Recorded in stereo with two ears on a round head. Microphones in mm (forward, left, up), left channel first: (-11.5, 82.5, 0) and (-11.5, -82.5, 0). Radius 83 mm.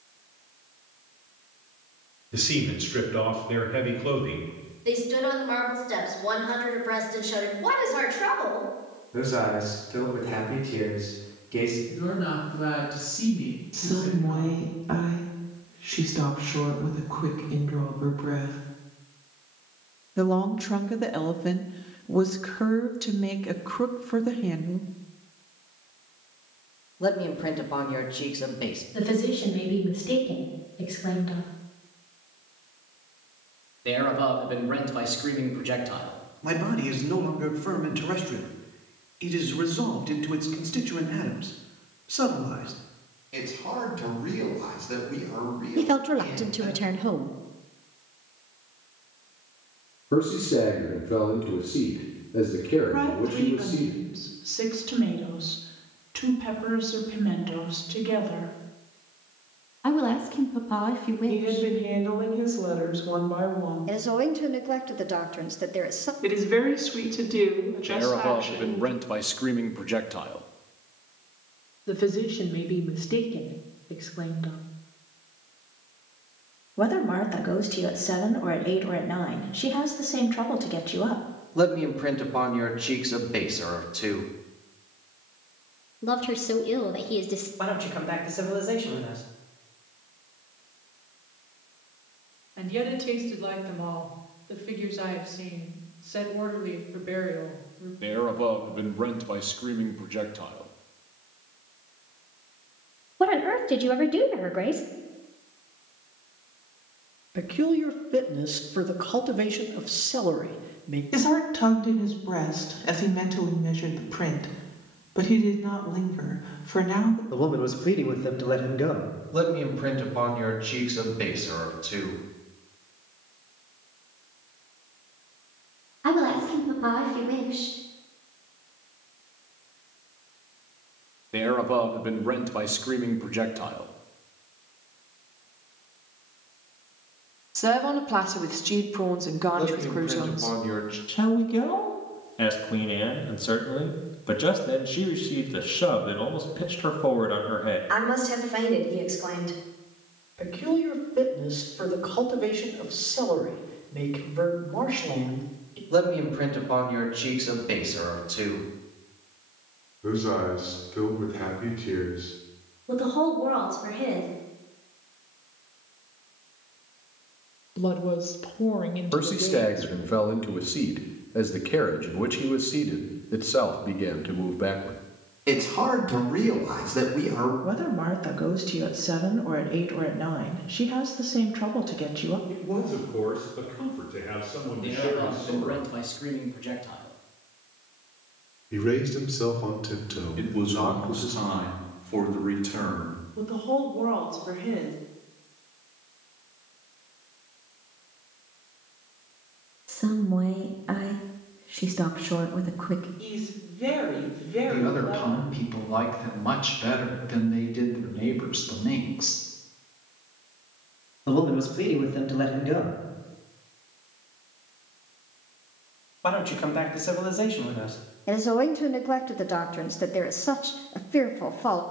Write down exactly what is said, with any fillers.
The seamen stripped off their heavy clothing. They stood on the marble steps, one hundred abreast, and shouted, "What is our trouble?" Those eyes, filled with happy tears, gazed. "You're not glad to see me," Some way I... She stopped short with a quick indraw of her breath. The long trunk of the elephant was curved to make a crook for the handle. "Let me imprint upon your cheeks a base." "The physician may be mistaken," exclaimed a... The air above had been rent by screaming projectile. My body is no longer firm and terrestrial. It is resolved into its constituent atoms, subtilized. It's hard to realize that we are real. He felt reluctant to return home. Percy staggered and fell into a seat as the carriage in which he was seated. Onions, six tomatoes, two peppers or pimentos together. I will ask him, Papa, if you wish. He had been handling his letters one by one. It is owing to neglect of the doctrines that there is some... It is very sweet to do. The air above had been rent by screaming projectile. The physician may be mistaken, exclaimed a... Whether Martha goes to you at seven or at eight or at nine, she has the same trouble to get you up. Let me imprint upon your cheeks a baser or two. Loved her so ill that he is dis... Why don't you come back to civilization with us? And yet it tasted like them all, the figures I have seen, set orderly for burial. The air above had been rent by screaming projectile. What on earth did you ever do to her, Grace? Peculiar fitness for the cultivation of celery. Make... His heart tugged in his breast as he mentally measured the print. But he did not linger, for now the woman was pleading with them to let him go. Let me imprint upon your cheeks a baser or two. I will ask him, Papa, if you wish. The air above had been rent by screaming projectile. Serve on a platter with stewed prawns and garnish with croutons. Your... Shall we go? Asked Queen Anne, uncertainly. But just then she received a shove that almost pitched her forward on her head. I must have fainted, he exclaimed. Peculiar fitness for the cultivation of celery may convert marshland. Let me imprint upon your cheeks a baser or two. Those eyes, filled with happy tears. With the whole world for his. Blood was pouring into Percy the staggered and fell into a seat as the carriage in which he was seated itself began to move backward. It's hard to realize that we are... Whether Martha goes to you at seven or at eight or at nine, she has the same trouble to get you up. It was, of course, a comfort to have someone to share his sorrow. Rent by screaming projectile. He raised himself on tiptoe. It was almost time for the return. With the whole world for his. Some way I... She stopped short with a quick... He's very, very The other clever. Pond people liked them much better than they did their neighbors, the minks. The woman was pleading with them to let him go. Why don't you come back to civilization with us? It is owing to neglect of the doctrines that there is such a fearful fault.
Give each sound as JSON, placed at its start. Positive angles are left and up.
{"t": 2.3, "sound": "a man speaking", "side_deg": -70, "distance_m": 3.0}
{"t": 4.8, "sound": "a woman speaking", "side_deg": -75, "distance_m": 4.5}
{"t": 9.1, "sound": "a man speaking", "side_deg": -20, "distance_m": 4.0}
{"t": 11.9, "sound": "a woman speaking", "side_deg": 30, "distance_m": 3.5}
{"t": 13.7, "sound": "a woman speaking", "side_deg": -40, "distance_m": 1.4}
{"t": 20.2, "sound": "a woman speaking", "side_deg": 0, "distance_m": 0.6}
{"t": 27.0, "sound": "a man speaking", "side_deg": 25, "distance_m": 0.9}
{"t": 28.9, "sound": "a woman speaking", "side_deg": 25, "distance_m": 3.5}
{"t": 33.9, "sound": "a man speaking", "side_deg": -65, "distance_m": 2.0}
{"t": 36.4, "sound": "a man speaking", "side_deg": -50, "distance_m": 2.5}
{"t": 43.3, "sound": "a man speaking", "side_deg": -45, "distance_m": 4.5}
{"t": 45.8, "sound": "a woman speaking", "side_deg": -40, "distance_m": 0.6}
{"t": 50.1, "sound": "a man speaking", "side_deg": 40, "distance_m": 1.9}
{"t": 52.9, "sound": "a woman speaking", "side_deg": -60, "distance_m": 2.0}
{"t": 59.8, "sound": "a woman speaking", "side_deg": 10, "distance_m": 1.1}
{"t": 61.3, "sound": "a woman speaking", "side_deg": -35, "distance_m": 1.9}
{"t": 63.9, "sound": "a woman speaking", "side_deg": -45, "distance_m": 0.8}
{"t": 66.2, "sound": "a woman speaking", "side_deg": -15, "distance_m": 1.9}
{"t": 67.9, "sound": "a man speaking", "side_deg": 0, "distance_m": 0.5}
{"t": 71.9, "sound": "a woman speaking", "side_deg": 20, "distance_m": 0.9}
{"t": 76.8, "sound": "a woman speaking", "side_deg": 15, "distance_m": 1.1}
{"t": 81.5, "sound": "a man speaking", "side_deg": -5, "distance_m": 1.1}
{"t": 86.0, "sound": "a woman speaking", "side_deg": 35, "distance_m": 0.6}
{"t": 87.6, "sound": "a man speaking", "side_deg": -15, "distance_m": 3.0}
{"t": 92.6, "sound": "a woman speaking", "side_deg": -65, "distance_m": 2.0}
{"t": 98.0, "sound": "a man speaking", "side_deg": -30, "distance_m": 0.7}
{"t": 103.2, "sound": "a woman speaking", "side_deg": -5, "distance_m": 1.0}
{"t": 107.3, "sound": "a man speaking", "side_deg": -45, "distance_m": 0.8}
{"t": 111.1, "sound": "a woman speaking", "side_deg": 20, "distance_m": 1.3}
{"t": 117.3, "sound": "a man speaking", "side_deg": 20, "distance_m": 0.7}
{"t": 119.3, "sound": "a man speaking", "side_deg": -45, "distance_m": 3.0}
{"t": 126.0, "sound": "a woman speaking", "side_deg": -60, "distance_m": 1.8}
{"t": 131.3, "sound": "a man speaking", "side_deg": -15, "distance_m": 0.7}
{"t": 137.6, "sound": "a woman speaking", "side_deg": -15, "distance_m": 0.7}
{"t": 139.6, "sound": "a man speaking", "side_deg": 5, "distance_m": 1.5}
{"t": 141.1, "sound": "a man speaking", "side_deg": 25, "distance_m": 0.9}
{"t": 147.9, "sound": "a woman speaking", "side_deg": -50, "distance_m": 3.5}
{"t": 150.4, "sound": "a man speaking", "side_deg": -55, "distance_m": 4.0}
{"t": 155.9, "sound": "a man speaking", "side_deg": -75, "distance_m": 2.0}
{"t": 160.0, "sound": "a man speaking", "side_deg": -10, "distance_m": 2.5}
{"t": 162.9, "sound": "a woman speaking", "side_deg": -50, "distance_m": 4.0}
{"t": 167.8, "sound": "a woman speaking", "side_deg": 35, "distance_m": 0.6}
{"t": 169.1, "sound": "a man speaking", "side_deg": 10, "distance_m": 0.8}
{"t": 175.5, "sound": "a man speaking", "side_deg": -10, "distance_m": 1.2}
{"t": 177.6, "sound": "a woman speaking", "side_deg": -20, "distance_m": 0.9}
{"t": 182.5, "sound": "a man speaking", "side_deg": 5, "distance_m": 2.5}
{"t": 184.8, "sound": "a man speaking", "side_deg": 30, "distance_m": 2.5}
{"t": 188.7, "sound": "a man speaking", "side_deg": 5, "distance_m": 1.9}
{"t": 190.4, "sound": "a man speaking", "side_deg": -50, "distance_m": 2.0}
{"t": 193.4, "sound": "a woman speaking", "side_deg": -65, "distance_m": 3.0}
{"t": 199.9, "sound": "a woman speaking", "side_deg": -10, "distance_m": 0.7}
{"t": 203.2, "sound": "a woman speaking", "side_deg": -5, "distance_m": 4.0}
{"t": 204.7, "sound": "a woman speaking", "side_deg": 10, "distance_m": 3.0}
{"t": 211.3, "sound": "a man speaking", "side_deg": 35, "distance_m": 1.8}
{"t": 216.2, "sound": "a man speaking", "side_deg": 30, "distance_m": 1.3}
{"t": 218.3, "sound": "a woman speaking", "side_deg": 15, "distance_m": 0.5}